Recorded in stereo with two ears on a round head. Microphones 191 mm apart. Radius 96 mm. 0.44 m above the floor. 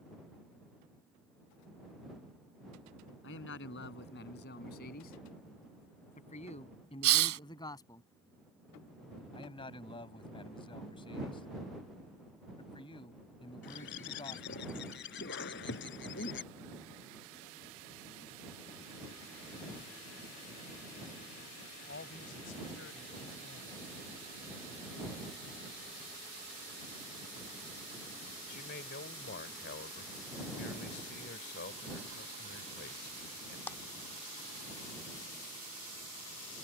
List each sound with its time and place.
3.2 s a man speaking: 60° left (ahead or behind); by 8.0 s 15° left (ahead or behind)
7.0 s a hiss: 75° right (ahead or behind)
9.3 s a man speaking: 25° left (ahead or behind)
13.6 s a bird: 55° left (ahead or behind)
15.4 s a cupboard door: 60° left (ahead or behind)
21.9 s a man speaking: 55° left (ahead or behind)
28.5 s a man speaking: 50° left (ahead or behind)
33.7 s a clap: 10° left (ahead or behind)